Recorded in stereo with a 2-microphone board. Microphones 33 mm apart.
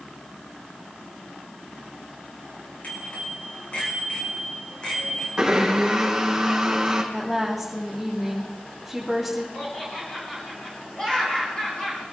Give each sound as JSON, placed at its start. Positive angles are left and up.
{"t": 2.8, "sound": "a bicycle bell", "side_deg": 45, "distance_m": 6.0}
{"t": 5.4, "sound": "a blender", "side_deg": -15, "distance_m": 4.5}
{"t": 7.1, "sound": "a woman speaking", "side_deg": -5, "distance_m": 6.5}
{"t": 9.6, "sound": "laughter", "side_deg": 20, "distance_m": 8.0}